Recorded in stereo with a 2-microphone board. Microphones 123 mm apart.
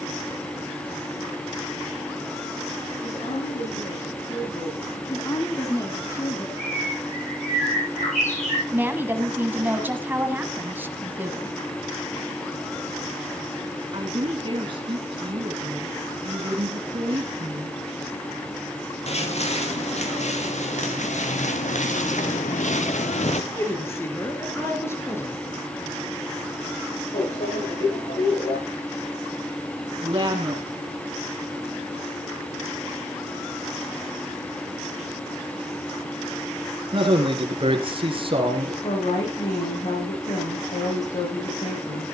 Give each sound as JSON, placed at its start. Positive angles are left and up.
{"t": 3.0, "sound": "a woman speaking", "side_deg": 75, "distance_m": 8.0}
{"t": 5.1, "sound": "a woman speaking", "side_deg": 30, "distance_m": 1.3}
{"t": 6.6, "sound": "a bird", "side_deg": 80, "distance_m": 8.5}
{"t": 8.7, "sound": "a woman speaking", "side_deg": -15, "distance_m": 1.3}
{"t": 13.9, "sound": "a woman speaking", "side_deg": -45, "distance_m": 1.6}
{"t": 19.1, "sound": "footsteps", "side_deg": 60, "distance_m": 3.5}
{"t": 23.5, "sound": "a woman speaking", "side_deg": 20, "distance_m": 3.5}
{"t": 27.1, "sound": "a microwave", "side_deg": 85, "distance_m": 9.5}
{"t": 30.0, "sound": "a woman speaking", "side_deg": -40, "distance_m": 1.9}
{"t": 36.9, "sound": "a man speaking", "side_deg": -45, "distance_m": 3.0}
{"t": 38.8, "sound": "a woman speaking", "side_deg": 75, "distance_m": 8.5}